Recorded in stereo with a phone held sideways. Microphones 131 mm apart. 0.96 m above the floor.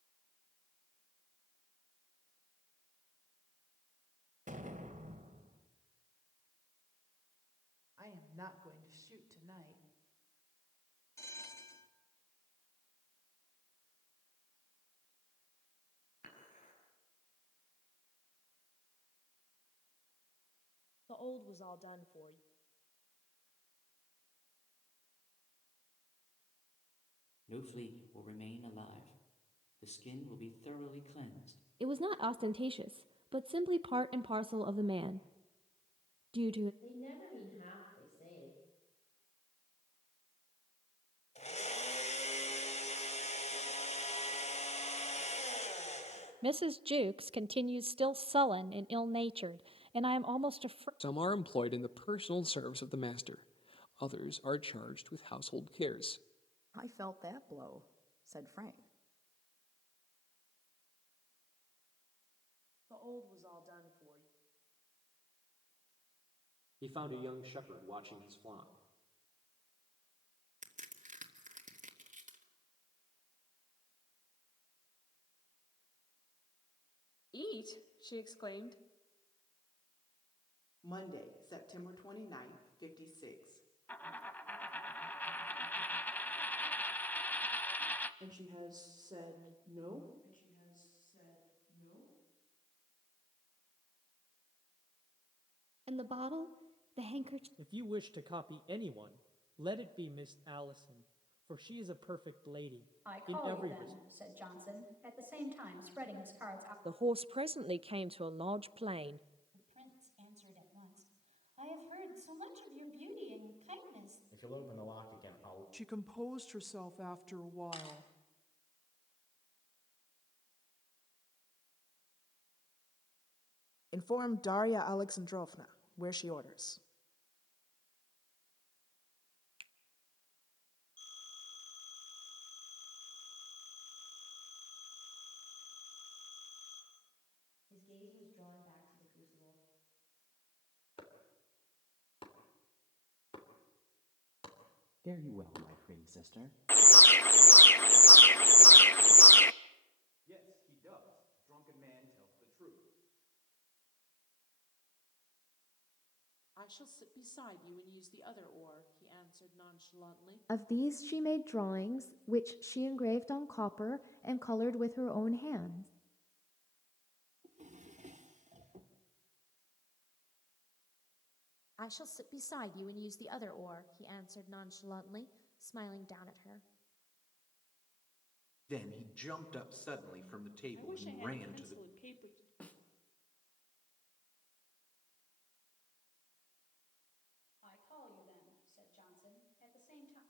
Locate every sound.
4.5 s an explosion: 80° right, 2.5 m
8.0 s a woman speaking: 25° right (ahead or behind), 3.5 m
11.2 s a bell: 25° left (ahead or behind), 1.9 m
16.2 s dishes clattering: 80° left, 7 m
21.1 s a woman speaking: 55° left (ahead or behind), 1.1 m
27.5 s a man speaking: 60° left (ahead or behind), 3 m
31.8 s a woman speaking: 45° right (ahead or behind), 0.6 m
36.8 s a woman speaking: 80° left, 5 m
41.4 s a blender: 60° left (ahead or behind), 3.5 m
46.4 s a woman speaking: 45° right (ahead or behind), 0.5 m
51.0 s a man speaking: 45° left (ahead or behind), 0.5 m
56.7 s a woman speaking: 25° right (ahead or behind), 1.0 m
62.9 s a woman speaking: 25° right (ahead or behind), 2.5 m
66.8 s a man speaking: 35° right (ahead or behind), 2 m
70.6 s a crack: 75° right (ahead or behind), 2.5 m
77.3 s a woman speaking: 35° left (ahead or behind), 1.7 m
80.8 s a woman speaking: 30° left (ahead or behind), 2.5 m
83.9 s a dropped coin: 15° left (ahead or behind), 1.0 m
88.2 s a woman speaking: 30° right (ahead or behind), 3 m
90.2 s a woman speaking: 85° left, 9.5 m
95.9 s a woman speaking: 50° right (ahead or behind), 1.4 m
97.6 s a woman speaking: 35° right (ahead or behind), 0.8 m
103.0 s a woman speaking: 15° right (ahead or behind), 5.5 m
106.8 s a man speaking: 45° right (ahead or behind), 0.6 m
109.5 s a woman speaking: 55° right (ahead or behind), 6 m
114.3 s a man speaking: 30° left (ahead or behind), 4.5 m
115.7 s a woman speaking: centre (ahead or behind), 1.3 m
117.7 s a camera shutter: 45° left (ahead or behind), 3 m
123.9 s a woman speaking: 30° left (ahead or behind), 0.6 m
129.6 s a finger snap: 45° right (ahead or behind), 0.7 m
131.0 s a phone ringing: 80° left, 8.5 m
137.7 s a woman speaking: 55° left (ahead or behind), 5.5 m
141.0 s chopping: 45° left (ahead or behind), 3 m
145.0 s a woman speaking: 25° right (ahead or behind), 1.0 m
146.7 s an alarm: 15° left (ahead or behind), 0.6 m
150.3 s a man speaking: 15° right (ahead or behind), 4 m
156.6 s a woman speaking: 35° left (ahead or behind), 2 m
160.5 s a woman speaking: 20° left (ahead or behind), 0.7 m
167.4 s a drawer: 65° right (ahead or behind), 1.5 m
171.8 s a woman speaking: 25° left (ahead or behind), 1.1 m
178.7 s a man speaking: 10° left (ahead or behind), 3 m
180.8 s a woman speaking: 70° left (ahead or behind), 2.0 m
182.6 s a snare drum: 10° left (ahead or behind), 1.9 m
187.6 s a woman speaking: 75° left (ahead or behind), 6 m